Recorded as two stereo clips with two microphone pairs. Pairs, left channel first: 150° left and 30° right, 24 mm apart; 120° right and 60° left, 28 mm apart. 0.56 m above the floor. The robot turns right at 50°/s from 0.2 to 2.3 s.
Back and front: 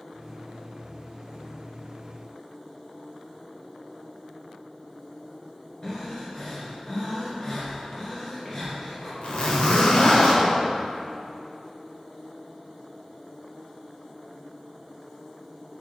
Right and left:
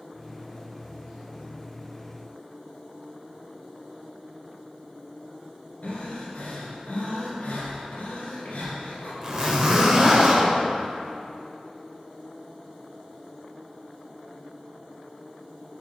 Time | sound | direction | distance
5.8 | breathing | 140° right | 2 m
9.2 | a zipper | 130° left | 1.1 m